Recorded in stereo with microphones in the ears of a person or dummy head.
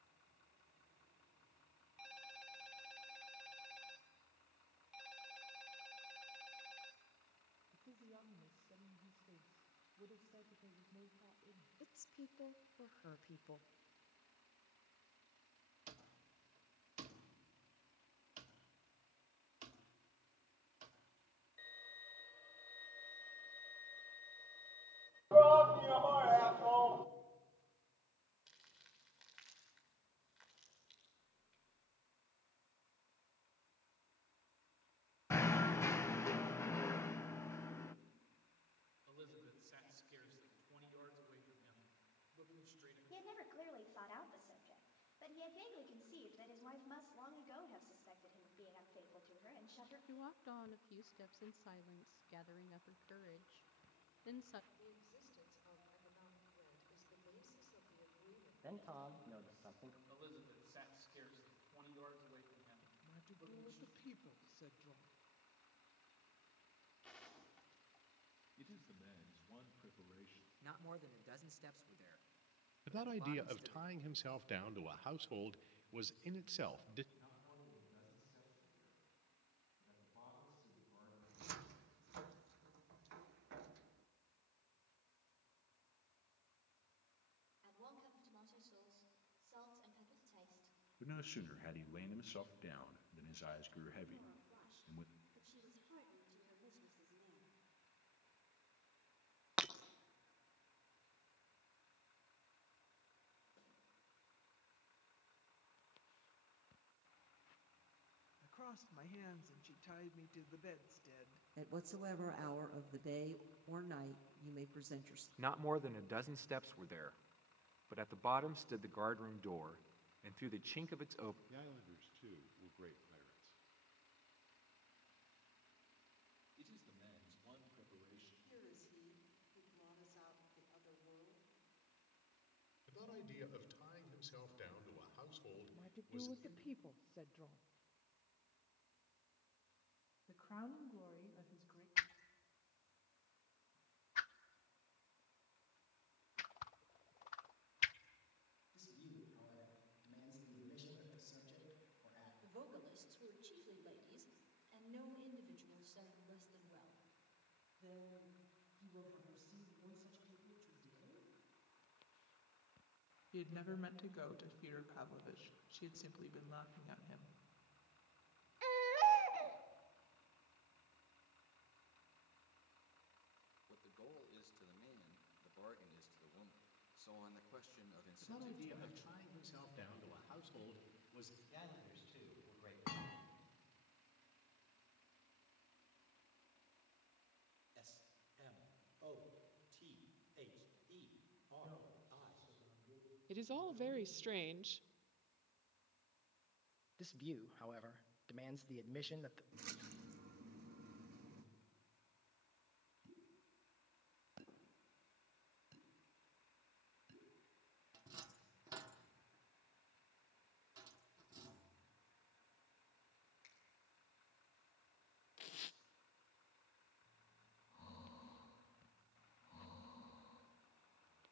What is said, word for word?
Because the young miss studying his face would have said that there was no thought in it. It's people for her people. Elizabeth sat scarcely twenty yards away from him, looking straight at him. He had never clearly thought out the subject, but he had vaguely conceived that his wife must long ago have suspected him of being unfaithful to her and shut her. She walked on a few steps in silence, gathering up her courage. Then suddenly, the existence of economic rent is the basis of the agreement. Then Tom noticed something. Elizabeth sat scarcely twenty yards away from him. What am I to do with the people? Said John. It is the man's one preparation. Not more than a dozen steps were there. But that idea of tying himself down to a household was in itself. Di- Not more than a dozen steps were there. But at the bottom stood the garden. Add one cup of tomato sauce, salt and pepper to taste. But no sooner had he lain himself down than his eyes grew heavy. Nora flushed, and with but she was hardened to her mistress's manner. Crossed my hands, and she tied me to the bedstead. At whatsoever hour of the day or night you may present yourself. Not more than a dozen steps were there, but at the bottom stood the guardroom door, and through the chink of its opening. The islanders, too, were great pirates. It is the man's one preparation. Here is he who brought us out of the other world. But that idea of tying himself down to a household. What am I to do with the people? Said John. The crowning glory of his great... This view, however, demands the omission of subject or act. The vocalists were chiefly ladies, and no individual sang less than well. Then he will have received one such people today? He had never meant to go to Fyodor Pavlovich. She had simply been laughing at him. What the goal is to the man, the bargain is to the woman. So on the question of incentive... That idea of tying himself down to a household was... The islanders, too, were great. S M O T H E R I. It is all very strange. This view, however, demands the admission that the...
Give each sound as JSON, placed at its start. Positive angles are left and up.
{"t": 2.0, "sound": "a ringtone", "side_deg": -5, "distance_m": 1.0}
{"t": 7.7, "sound": "a woman speaking", "side_deg": -35, "distance_m": 1.4}
{"t": 11.8, "sound": "a woman speaking", "side_deg": 60, "distance_m": 0.7}
{"t": 15.9, "sound": "an alarm clock", "side_deg": -45, "distance_m": 2.0}
{"t": 21.6, "sound": "a violin", "side_deg": 10, "distance_m": 2.0}
{"t": 25.3, "sound": "a shout", "side_deg": -15, "distance_m": 1.4}
{"t": 28.5, "sound": "crumpling", "side_deg": -5, "distance_m": 6.5}
{"t": 35.3, "sound": "knocking", "side_deg": 10, "distance_m": 0.8}
{"t": 39.1, "sound": "a man speaking", "side_deg": -90, "distance_m": 7.0}
{"t": 43.1, "sound": "a woman speaking", "side_deg": 15, "distance_m": 4.0}
{"t": 50.1, "sound": "a woman speaking", "side_deg": 65, "distance_m": 0.5}
{"t": 54.7, "sound": "a woman speaking", "side_deg": 80, "distance_m": 6.5}
{"t": 58.6, "sound": "a man speaking", "side_deg": -15, "distance_m": 1.9}
{"t": 60.1, "sound": "a man speaking", "side_deg": -25, "distance_m": 6.0}
{"t": 62.8, "sound": "a woman speaking", "side_deg": 50, "distance_m": 1.4}
{"t": 67.0, "sound": "a gunshot", "side_deg": 0, "distance_m": 3.0}
{"t": 68.6, "sound": "a man speaking", "side_deg": 5, "distance_m": 1.7}
{"t": 70.6, "sound": "a man speaking", "side_deg": -65, "distance_m": 1.2}
{"t": 72.9, "sound": "a man speaking", "side_deg": -45, "distance_m": 0.7}
{"t": 77.2, "sound": "a man speaking", "side_deg": 85, "distance_m": 9.0}
{"t": 81.2, "sound": "a cupboard door", "side_deg": -65, "distance_m": 0.8}
{"t": 87.6, "sound": "a woman speaking", "side_deg": -55, "distance_m": 4.5}
{"t": 91.0, "sound": "a man speaking", "side_deg": 50, "distance_m": 1.4}
{"t": 94.0, "sound": "a woman speaking", "side_deg": -80, "distance_m": 3.5}
{"t": 99.6, "sound": "breaking glass", "side_deg": -10, "distance_m": 0.8}
{"t": 103.6, "sound": "a snare drum", "side_deg": 60, "distance_m": 5.5}
{"t": 108.4, "sound": "a woman speaking", "side_deg": 40, "distance_m": 1.1}
{"t": 111.6, "sound": "a woman speaking", "side_deg": -55, "distance_m": 1.0}
{"t": 115.4, "sound": "a man speaking", "side_deg": -20, "distance_m": 0.7}
{"t": 121.5, "sound": "a man speaking", "side_deg": -65, "distance_m": 1.1}
{"t": 126.6, "sound": "a man speaking", "side_deg": -35, "distance_m": 5.0}
{"t": 128.4, "sound": "a woman speaking", "side_deg": 65, "distance_m": 5.5}
{"t": 132.9, "sound": "a man speaking", "side_deg": 60, "distance_m": 3.5}
{"t": 135.5, "sound": "a woman speaking", "side_deg": 5, "distance_m": 0.6}
{"t": 140.3, "sound": "a woman speaking", "side_deg": 15, "distance_m": 2.0}
{"t": 142.0, "sound": "a whoosh", "side_deg": 35, "distance_m": 0.5}
{"t": 148.7, "sound": "a man speaking", "side_deg": 90, "distance_m": 9.5}
{"t": 152.4, "sound": "a woman speaking", "side_deg": -60, "distance_m": 5.0}
{"t": 157.8, "sound": "a woman speaking", "side_deg": -40, "distance_m": 9.5}
{"t": 163.3, "sound": "a woman speaking", "side_deg": 85, "distance_m": 2.0}
{"t": 168.6, "sound": "a baby crying", "side_deg": -45, "distance_m": 1.7}
{"t": 173.7, "sound": "a man speaking", "side_deg": 70, "distance_m": 1.8}
{"t": 178.2, "sound": "a man speaking", "side_deg": 65, "distance_m": 3.5}
{"t": 181.5, "sound": "a man speaking", "side_deg": 35, "distance_m": 7.5}
{"t": 182.9, "sound": "a thud", "side_deg": 75, "distance_m": 5.0}
{"t": 187.8, "sound": "a man speaking", "side_deg": -65, "distance_m": 5.0}
{"t": 191.5, "sound": "a man speaking", "side_deg": -20, "distance_m": 9.5}
{"t": 193.3, "sound": "a woman speaking", "side_deg": -45, "distance_m": 0.5}
{"t": 197.0, "sound": "a man speaking", "side_deg": 0, "distance_m": 0.6}
{"t": 199.5, "sound": "a splash", "side_deg": -55, "distance_m": 2.0}
{"t": 203.0, "sound": "a pop", "side_deg": -60, "distance_m": 4.0}
{"t": 207.9, "sound": "a cupboard door", "side_deg": -25, "distance_m": 1.5}
{"t": 213.4, "sound": "a finger snap", "side_deg": 70, "distance_m": 8.5}
{"t": 215.4, "sound": "tearing paper", "side_deg": 30, "distance_m": 0.6}
{"t": 217.0, "sound": "breathing", "side_deg": 25, "distance_m": 9.0}